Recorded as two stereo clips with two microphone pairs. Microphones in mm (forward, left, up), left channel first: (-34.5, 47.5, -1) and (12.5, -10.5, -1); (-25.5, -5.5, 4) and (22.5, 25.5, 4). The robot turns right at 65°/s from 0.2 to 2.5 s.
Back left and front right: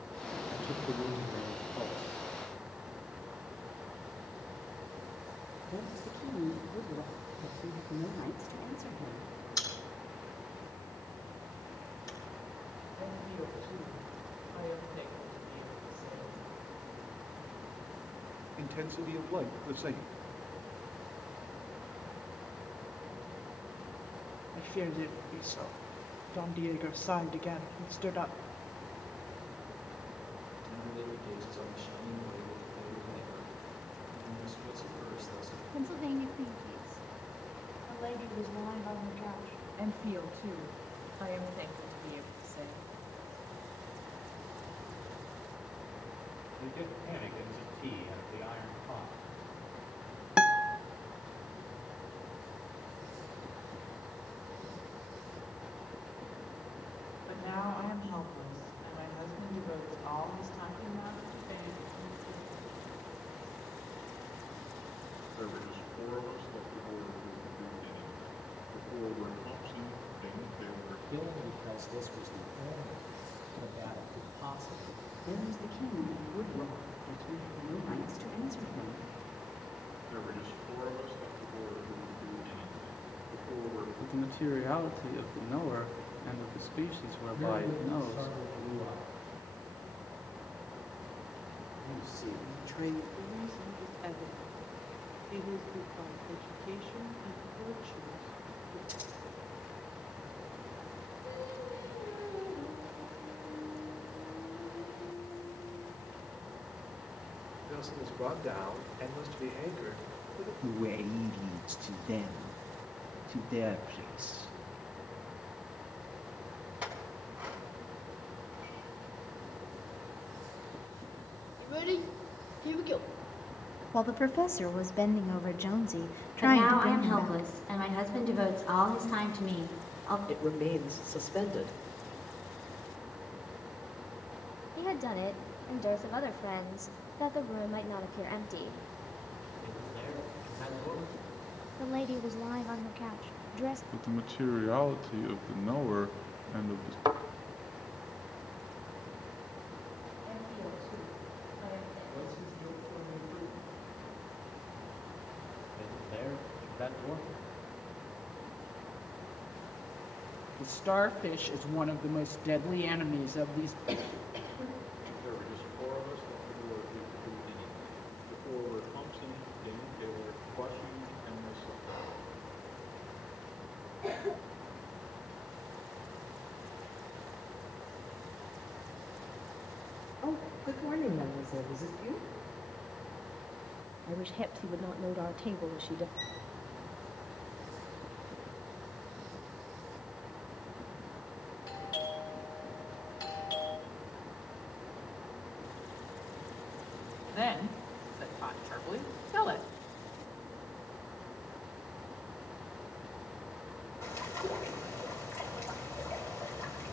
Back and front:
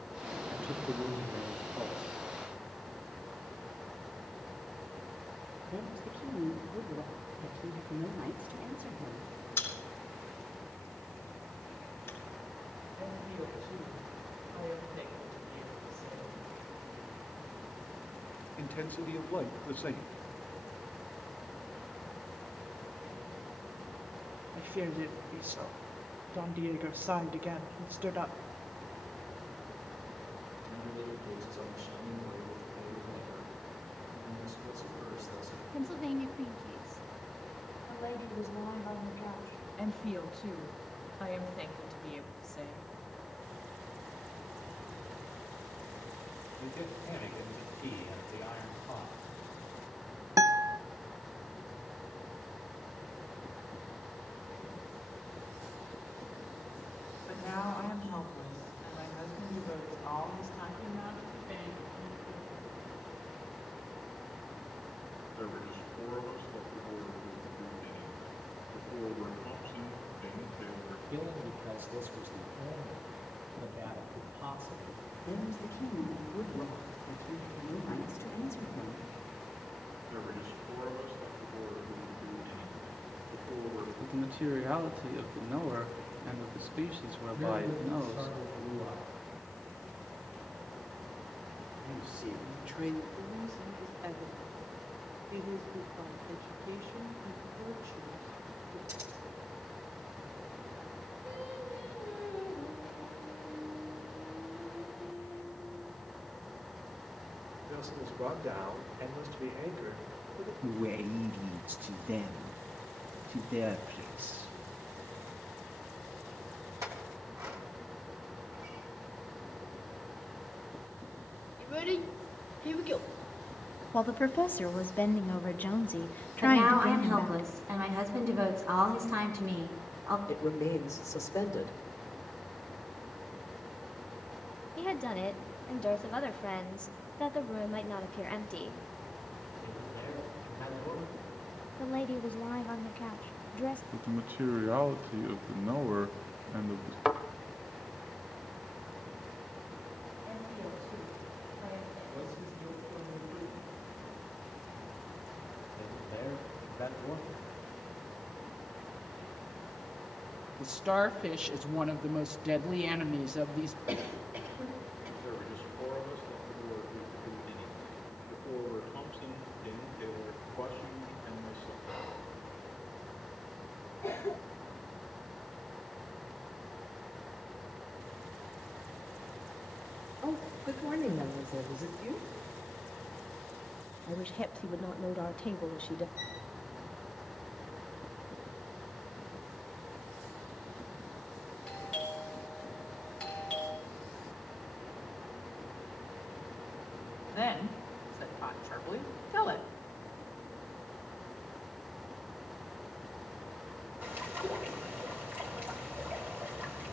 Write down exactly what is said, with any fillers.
Accettable thoughts. Then the king would look as he had no knights to answer him. And you too, I have taken you the same. Intensity of light the same. I feared it would be so. Don Diego sighed again and stood up. Pennsylvania Queen keys. A lady was lying on her couch. And feel, too. I am thankful to be able to say. We get pannikins of tea out of the iron pot. But now I am helpless, and my husband devoted all his time to mountain bank. There were just four of us left aboard who could do anything. The four were Thompson, Dane Taylor, Killing because this was the only the battle could possibly. Then the king would look as he had no knights to answer him. There were just four of us left aboard who could do anything. The four were with the materiality of the knower and of the species whereby it knows. You see, trade the reason is evident. It is because education and virtue. Nelson was brought down and was to be anchored where he leads to them, to their place. You ready? Here we go. While the professor was bending over Jonesy, trying to bring him back. Now I am helpless, and my husband devotes all his time to me. I'll... It remains suspended. He had done it, in dearth of other friends, that the room might not appear empty. It was there, inside the room. The lady was lying on her couch, dressed with the materiality of the knower and of the... The starfish is one of the most deadly enemies of these. There were just four of us left aboard who could do anything. The four were Thompson, Dane Taylor, Quashing, and myself. Oh, good morning, mademoiselle. Is it you? I wish Hepsy would not note our table as she does. Then, said Tot sharply, tell it.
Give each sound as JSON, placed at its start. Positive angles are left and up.
{"t": 0.5, "sound": "a man speaking", "azimuth_deg": -10, "distance_m": 1.9}
{"t": 5.7, "sound": "a woman speaking", "azimuth_deg": 85, "distance_m": 1.7}
{"t": 9.6, "sound": "a pop", "azimuth_deg": 160, "distance_m": 6.0}
{"t": 13.0, "sound": "a woman speaking", "azimuth_deg": 65, "distance_m": 6.5}
{"t": 18.6, "sound": "a man speaking", "azimuth_deg": -100, "distance_m": 0.9}
{"t": 24.6, "sound": "a woman speaking", "azimuth_deg": 70, "distance_m": 1.0}
{"t": 30.6, "sound": "a man speaking", "azimuth_deg": 45, "distance_m": 6.5}
{"t": 35.7, "sound": "a woman speaking", "azimuth_deg": -55, "distance_m": 0.8}
{"t": 37.9, "sound": "a woman speaking", "azimuth_deg": -170, "distance_m": 3.5}
{"t": 39.8, "sound": "a woman speaking", "azimuth_deg": -70, "distance_m": 1.4}
{"t": 46.6, "sound": "a man speaking", "azimuth_deg": 170, "distance_m": 2.5}
{"t": 50.4, "sound": "a guitar", "azimuth_deg": 25, "distance_m": 0.5}
{"t": 57.3, "sound": "a woman speaking", "azimuth_deg": 140, "distance_m": 7.5}
{"t": 60.8, "sound": "a woman speaking", "azimuth_deg": 90, "distance_m": 4.5}
{"t": 65.3, "sound": "a man speaking", "azimuth_deg": 150, "distance_m": 6.0}
{"t": 71.1, "sound": "a man speaking", "azimuth_deg": -15, "distance_m": 2.5}
{"t": 75.2, "sound": "a woman speaking", "azimuth_deg": 170, "distance_m": 4.5}
{"t": 80.1, "sound": "a man speaking", "azimuth_deg": 30, "distance_m": 6.5}
{"t": 84.0, "sound": "a man speaking", "azimuth_deg": 80, "distance_m": 1.1}
{"t": 87.3, "sound": "a man speaking", "azimuth_deg": 70, "distance_m": 6.5}
{"t": 91.8, "sound": "a man speaking", "azimuth_deg": 100, "distance_m": 2.0}
{"t": 93.2, "sound": "a woman speaking", "azimuth_deg": 25, "distance_m": 1.6}
{"t": 98.9, "sound": "scissors", "azimuth_deg": 15, "distance_m": 3.5}
{"t": 101.2, "sound": "singing", "azimuth_deg": 90, "distance_m": 7.5}
{"t": 107.7, "sound": "a man speaking", "azimuth_deg": 35, "distance_m": 2.0}
{"t": 110.6, "sound": "a man speaking", "azimuth_deg": 10, "distance_m": 0.8}
{"t": 116.8, "sound": "a clink", "azimuth_deg": 20, "distance_m": 3.0}
{"t": 121.6, "sound": "a child speaking", "azimuth_deg": 140, "distance_m": 1.4}
{"t": 123.9, "sound": "a woman speaking", "azimuth_deg": 170, "distance_m": 0.9}
{"t": 126.4, "sound": "a woman speaking", "azimuth_deg": 55, "distance_m": 4.5}
{"t": 130.3, "sound": "a man speaking", "azimuth_deg": -170, "distance_m": 1.7}
{"t": 134.8, "sound": "a woman speaking", "azimuth_deg": 145, "distance_m": 0.9}
{"t": 139.6, "sound": "a man speaking", "azimuth_deg": 175, "distance_m": 5.5}
{"t": 141.8, "sound": "a woman speaking", "azimuth_deg": -135, "distance_m": 0.6}
{"t": 143.9, "sound": "a man speaking", "azimuth_deg": 40, "distance_m": 0.6}
{"t": 147.1, "sound": "a thud", "azimuth_deg": -45, "distance_m": 0.9}
{"t": 150.2, "sound": "a woman speaking", "azimuth_deg": 55, "distance_m": 7.5}
{"t": 152.1, "sound": "a man speaking", "azimuth_deg": 65, "distance_m": 9.5}
{"t": 155.8, "sound": "a man speaking", "azimuth_deg": -165, "distance_m": 2.5}
{"t": 160.6, "sound": "a woman speaking", "azimuth_deg": 95, "distance_m": 0.9}
{"t": 163.9, "sound": "a cough", "azimuth_deg": 5, "distance_m": 3.0}
{"t": 165.2, "sound": "a man speaking", "azimuth_deg": 145, "distance_m": 5.0}
{"t": 171.9, "sound": "whispering", "azimuth_deg": 125, "distance_m": 2.5}
{"t": 174.0, "sound": "a cough", "azimuth_deg": -145, "distance_m": 0.9}
{"t": 180.2, "sound": "a woman speaking", "azimuth_deg": 90, "distance_m": 1.6}
{"t": 184.1, "sound": "a woman speaking", "azimuth_deg": -110, "distance_m": 0.6}
{"t": 186.2, "sound": "a violin", "azimuth_deg": 70, "distance_m": 5.0}
{"t": 191.7, "sound": "a doorbell", "azimuth_deg": 135, "distance_m": 5.0}
{"t": 197.3, "sound": "a woman speaking", "azimuth_deg": 180, "distance_m": 2.5}
{"t": 204.0, "sound": "a bird", "azimuth_deg": 80, "distance_m": 3.5}